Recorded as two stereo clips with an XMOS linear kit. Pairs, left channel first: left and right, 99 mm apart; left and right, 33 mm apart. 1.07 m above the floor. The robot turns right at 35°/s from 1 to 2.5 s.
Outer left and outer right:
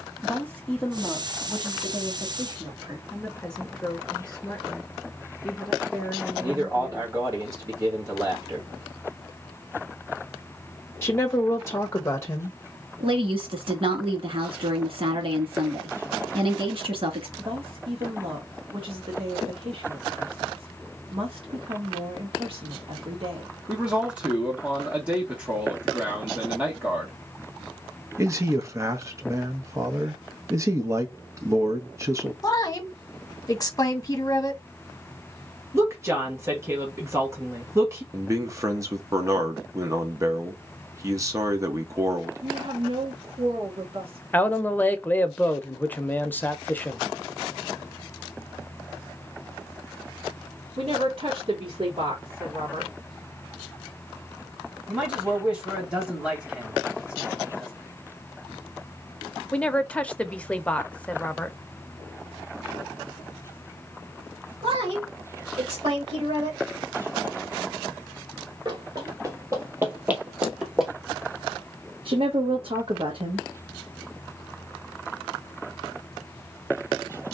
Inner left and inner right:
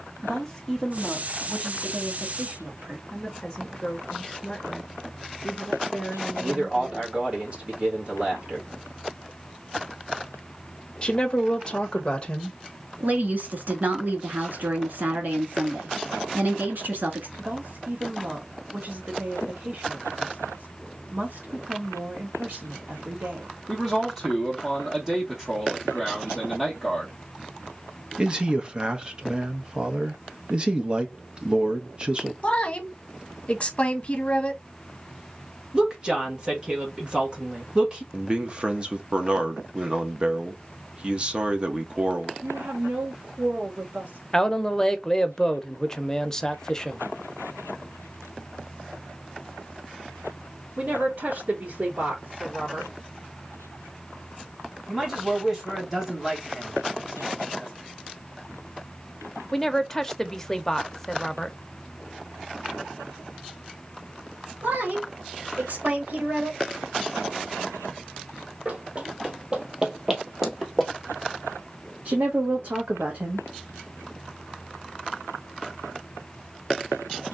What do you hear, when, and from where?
0.2 s a woman speaking: 165° left, 1.5 m; by 3.0 s 145° right, 1.5 m
3.1 s a woman speaking: 10° left (ahead or behind), 1.3 m
6.4 s a man speaking: 35° right (ahead or behind), 1.8 m
11.0 s a woman speaking: 25° left (ahead or behind), 0.9 m
13.0 s a woman speaking: 65° right (ahead or behind), 2.0 m
17.4 s a woman speaking: 65° right (ahead or behind), 2.0 m
23.7 s a man speaking: 15° right (ahead or behind), 1.4 m
28.2 s a man speaking: 30° right (ahead or behind), 0.8 m
32.4 s a woman speaking: 35° left (ahead or behind), 1.0 m
35.7 s a woman speaking: 30° right (ahead or behind), 1.1 m
38.1 s a man speaking: 35° right (ahead or behind), 0.9 m
42.4 s a woman speaking: 70° right (ahead or behind), 1.7 m
44.3 s a man speaking: 15° left (ahead or behind), 0.6 m
50.8 s a woman speaking: 70° right (ahead or behind), 2 m
54.9 s a man speaking: 15° right (ahead or behind), 1.8 m
59.5 s a woman speaking: 10° left (ahead or behind), 0.6 m
64.6 s a woman speaking: 80° right, 1.5 m
68.7 s running footsteps: 45° right (ahead or behind), 1.4 m; by 70.9 s centre (ahead or behind), 1.7 m
72.0 s a woman speaking: 60° right (ahead or behind), 0.9 m